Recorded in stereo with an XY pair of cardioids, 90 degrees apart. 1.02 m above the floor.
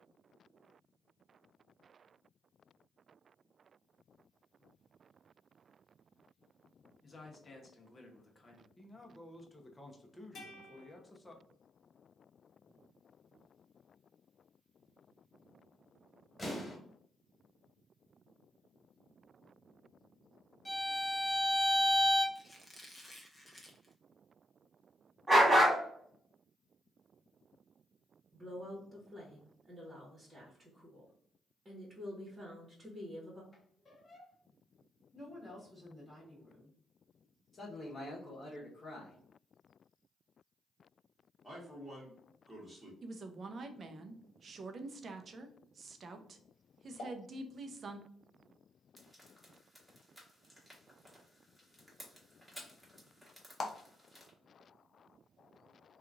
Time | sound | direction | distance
7.0 | a man speaking | 35° left | 1.1 m
8.8 | a man speaking | 15° left | 0.7 m
10.3 | a guitar | 60° left | 0.9 m
16.4 | an explosion | 25° left | 1.6 m
20.6 | a violin | 5° left | 1.1 m
22.4 | a squeak | 15° left | 0.9 m
25.3 | a dog barking | 25° right | 1.6 m
28.3 | a woman speaking | 30° right | 1.2 m
33.5 | a squeak | 35° left | 1.1 m
35.1 | a woman speaking | straight ahead | 1.5 m
37.5 | a man speaking | 45° left | 1.0 m
41.4 | a man speaking | 10° right | 1.3 m
43.0 | a woman speaking | 50° right | 0.5 m
47.0 | a pop | 55° left | 1.2 m
49.0 | frying | 10° right | 1.3 m
53.6 | a clap | 40° left | 0.7 m